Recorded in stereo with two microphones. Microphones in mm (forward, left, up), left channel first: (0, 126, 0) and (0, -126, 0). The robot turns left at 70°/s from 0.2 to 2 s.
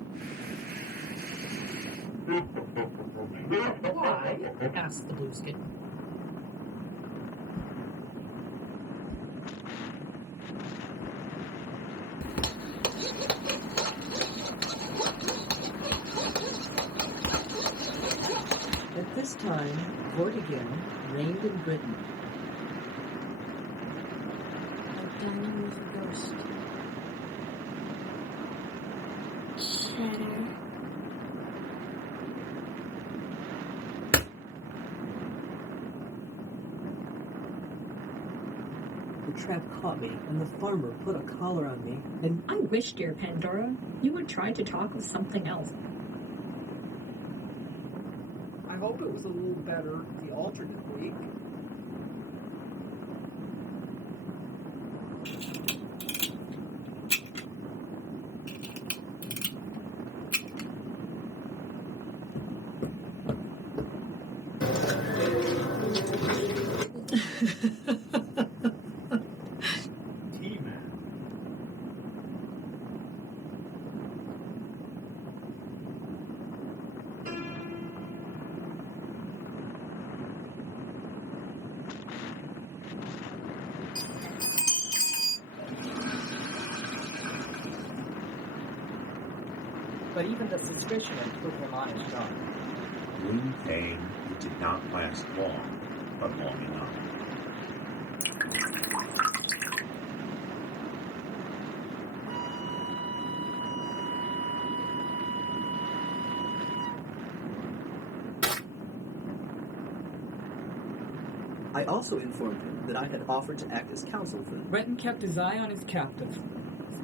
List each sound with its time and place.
2.3 s laughter: 60° left (ahead or behind), 1.5 m
3.8 s a woman speaking: 30° right (ahead or behind), 1.1 m
5.6 s a whoosh: 30° left (ahead or behind), 1.2 m
12.2 s a zipper: 70° left (ahead or behind), 0.9 m
18.9 s a woman speaking: 20° left (ahead or behind), 0.8 m
24.9 s a woman speaking: 45° left (ahead or behind), 1.7 m
29.6 s a woman speaking: 20° left (ahead or behind), 0.8 m
34.1 s a door slam: 40° left (ahead or behind), 1.1 m
39.3 s a man speaking: 10° left (ahead or behind), 0.7 m
42.5 s a woman speaking: 45° right (ahead or behind), 1.1 m
48.7 s a woman speaking: 30° left (ahead or behind), 1.0 m
55.2 s a camera shutter: 20° left (ahead or behind), 1.3 m
58.5 s a camera shutter: 65° left (ahead or behind), 0.8 m
62.4 s footsteps: 60° left (ahead or behind), 0.8 m; by 63.9 s 10° right (ahead or behind), 0.8 m
64.6 s chewing: 50° left (ahead or behind), 1.7 m
66.9 s a giggle: centre (ahead or behind), 0.9 m
70.3 s a man speaking: 35° right (ahead or behind), 1.1 m
77.2 s a piano: 35° right (ahead or behind), 1.6 m
84.0 s a chime: 15° left (ahead or behind), 1.2 m
85.5 s a toilet flushing: 70° left (ahead or behind), 1.3 m
90.2 s a man speaking: 5° left (ahead or behind), 0.9 m
93.2 s a man speaking: 40° left (ahead or behind), 1.4 m
98.2 s dripping: 10° right (ahead or behind), 0.5 m
102.3 s a flute: 45° left (ahead or behind), 1.5 m
108.4 s crushing: 45° left (ahead or behind), 1.4 m
111.7 s a man speaking: 10° right (ahead or behind), 0.9 m
114.7 s a man speaking: 45° left (ahead or behind), 0.9 m